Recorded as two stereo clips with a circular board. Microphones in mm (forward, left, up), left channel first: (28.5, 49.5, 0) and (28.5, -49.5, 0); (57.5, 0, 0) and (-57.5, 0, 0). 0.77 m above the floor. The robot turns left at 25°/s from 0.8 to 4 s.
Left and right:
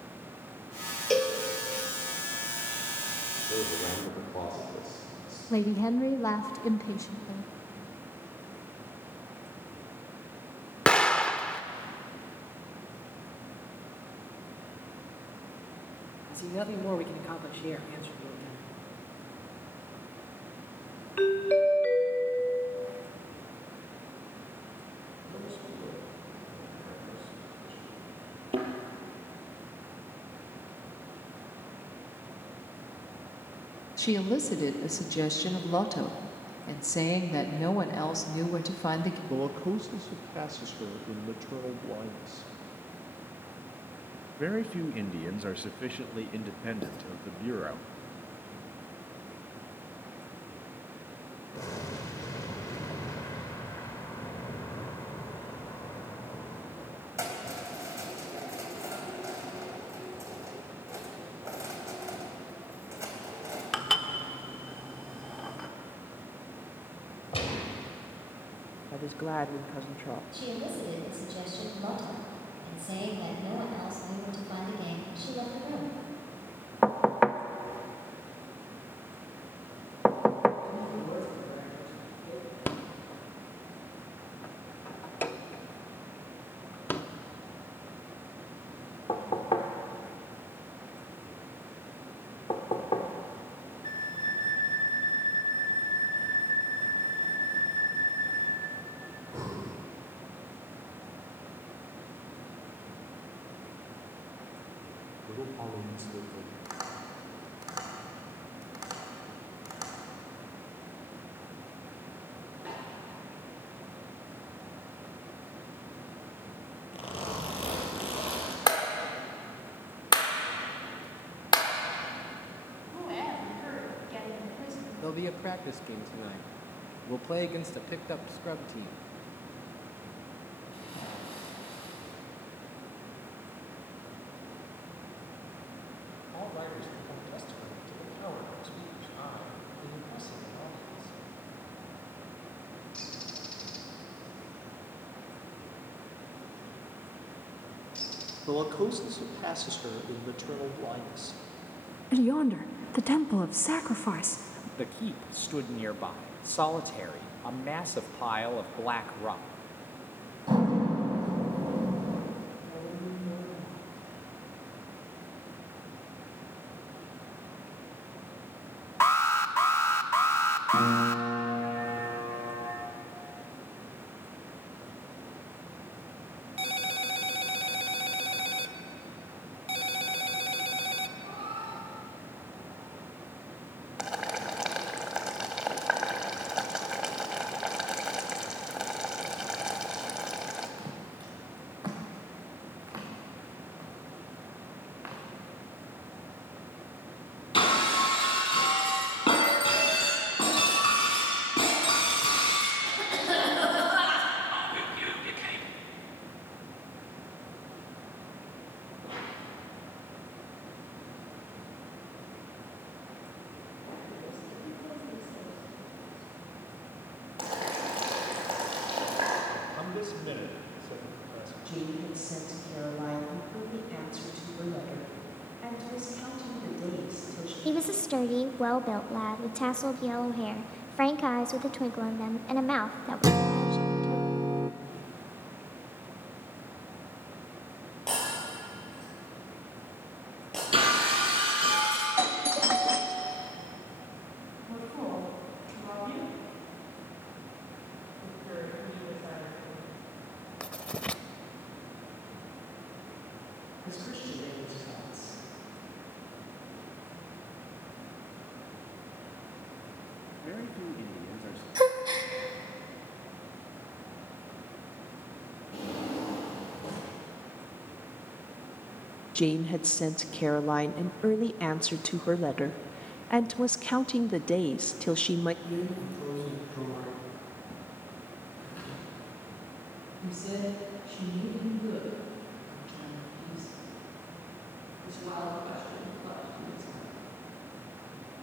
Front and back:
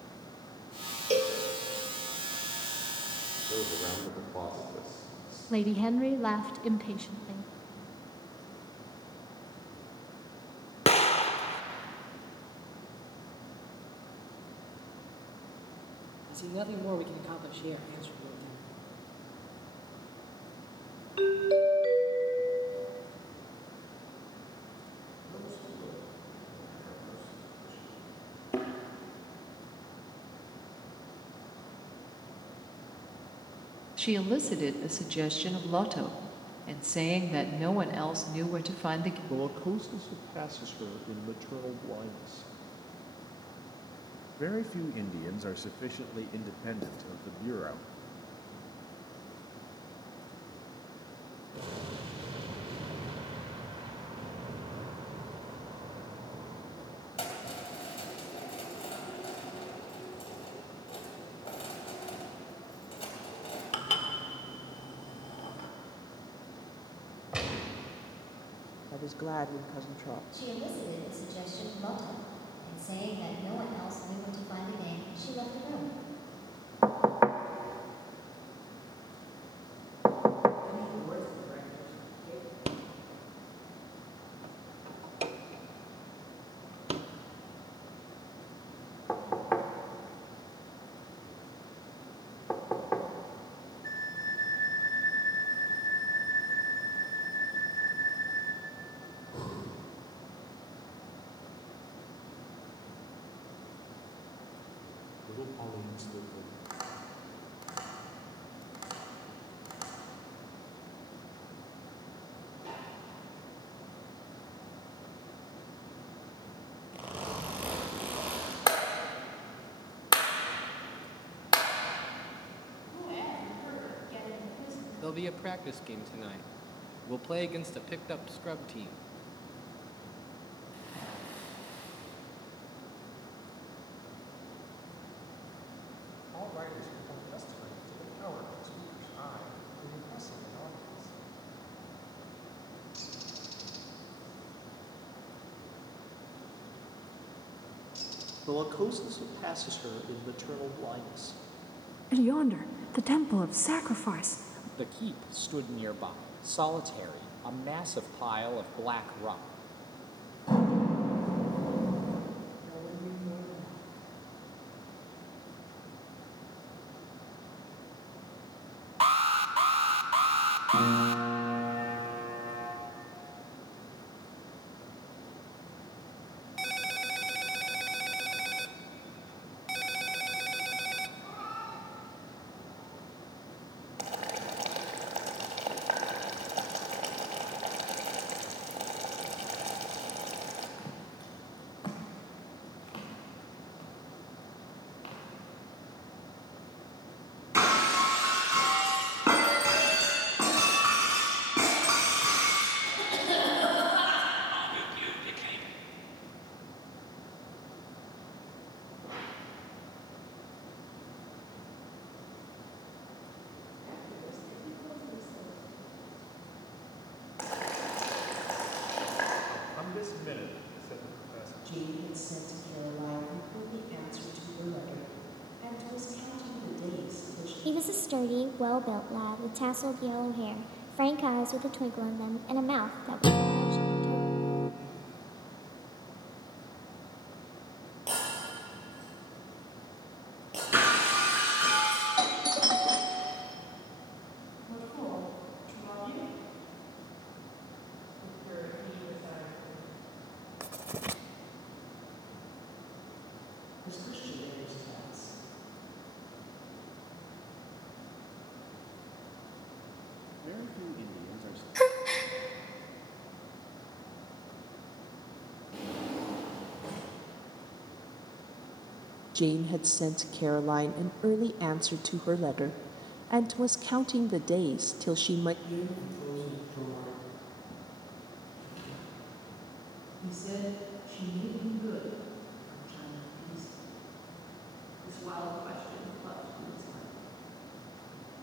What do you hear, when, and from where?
1.1 s a cowbell: 175° left, 3 m; by 1.4 s 170° left, 3 m
3.5 s a man speaking: 90° left, 2 m; by 5.4 s 75° left, 2 m
5.5 s a woman speaking: 75° left, 0.7 m
10.9 s an explosion: 10° left, 0.6 m
16.3 s a man speaking: 155° left, 1.4 m
21.2 s a doorbell: 155° left, 1.6 m
25.3 s a man speaking: 65° right, 5.5 m
28.5 s a thud: 65° right, 3 m
34.0 s a woman speaking: 105° left, 1.2 m
39.3 s a man speaking: 135° right, 0.7 m
44.4 s a man speaking: 25° right, 0.6 m
46.8 s writing: 120° right, 2.5 m
51.5 s an explosion: 145° left, 1.5 m
57.2 s keys jangling: 30° right, 3 m
63.7 s dishes clattering: straight ahead, 1.5 m
67.3 s a gunshot: 95° left, 3.5 m
68.9 s a woman speaking: 30° left, 0.7 m
70.3 s a woman speaking: 55° right, 3.5 m
76.8 s knocking: straight behind, 0.7 m
80.6 s a man speaking: 105° left, 9.5 m
82.7 s a rattle: 155° left, 0.8 m
89.1 s knocking: 75° left, 1.7 m
93.8 s a flute: 60° left, 2.5 m
99.1 s breathing: 40° right, 1.9 m
105.3 s a man speaking: 25° right, 1.7 m
106.7 s tapping: 135° right, 2.5 m
112.7 s a snare drum: 165° right, 9.5 m
116.9 s a zipper: 105° left, 3.5 m
118.7 s a clap: 50° left, 1.9 m
122.9 s a woman speaking: 5° right, 5 m
125.0 s a man speaking: 85° left, 0.8 m
130.7 s a splash: 75° left, 4.5 m
136.3 s a man speaking: 60° left, 3 m
142.9 s a bird: 165° left, 2 m
148.5 s a man speaking: 130° right, 1.6 m
152.1 s a woman speaking: 50° left, 0.5 m
154.8 s a man speaking: 155° left, 0.7 m
160.5 s a door slam: 50° right, 4 m
162.6 s a woman speaking: 110° left, 3 m
169.0 s an alarm: 150° left, 0.8 m
170.7 s a piano: 145° right, 7.5 m
176.6 s a ringtone: 90° right, 0.6 m
181.2 s a cat meowing: 80° right, 3.5 m
184.0 s boiling: 175° right, 1.7 m
190.8 s footsteps: 55° right, 3 m; by 195.2 s 25° right, 4.5 m
197.5 s breaking glass: 115° left, 4 m
202.8 s a cough: 20° right, 8.5 m
204.5 s whispering: 160° right, 1.6 m
209.0 s a whoosh: 125° right, 7.5 m
213.8 s a woman speaking: 120° left, 7 m
217.4 s boiling: 70° right, 4 m
219.5 s a man speaking: 65° right, 3 m
221.7 s a woman speaking: 170° right, 3.5 m
227.7 s a woman speaking: 165° left, 0.9 m
233.2 s a guitar: 40° right, 0.6 m
238.1 s breaking glass: 175° left, 9 m
240.7 s breaking glass: 110° right, 4 m
242.2 s a doorbell: 145° right, 1.3 m
244.7 s a woman speaking: 35° right, 8 m
248.2 s a woman speaking: 150° right, 3.5 m
250.6 s writing: 150° left, 0.5 m
253.8 s a man speaking: 20° left, 6 m
260.4 s a man speaking: 155° left, 1.2 m
261.8 s a gasp: 85° right, 1.2 m
265.7 s a drawer: 90° left, 8.5 m
269.4 s a woman speaking: 160° left, 0.6 m
275.6 s a drawer: 15° left, 4 m
280.2 s a woman speaking: 115° right, 7.5 m
285.0 s a woman speaking: 110° right, 8.5 m